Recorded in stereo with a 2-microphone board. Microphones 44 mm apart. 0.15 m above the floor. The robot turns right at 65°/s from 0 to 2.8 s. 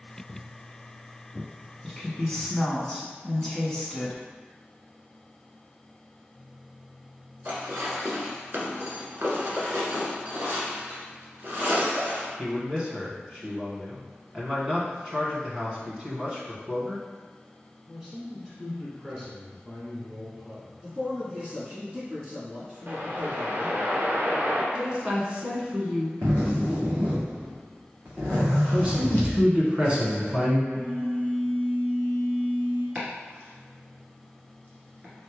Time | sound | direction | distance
0.3 | footsteps | 55° left (ahead or behind) | 0.6 m
1.8 | a woman speaking | 20° left (ahead or behind) | 1.1 m
7.5 | dishes clattering | 45° right (ahead or behind) | 1.3 m
12.4 | a man speaking | 15° right (ahead or behind) | 1.2 m
17.9 | a man speaking | centre (ahead or behind) | 1.5 m
20.8 | a man speaking | 25° right (ahead or behind) | 1.5 m
22.9 | a whoosh | 50° right (ahead or behind) | 0.9 m
24.8 | a woman speaking | 20° right (ahead or behind) | 1.0 m
26.2 | a zipper | 35° right (ahead or behind) | 1.9 m
28.7 | a man speaking | 25° right (ahead or behind) | 1.1 m
30.7 | a phone buzzing | 40° left (ahead or behind) | 1.7 m
33.0 | chopping | 25° right (ahead or behind) | 1.6 m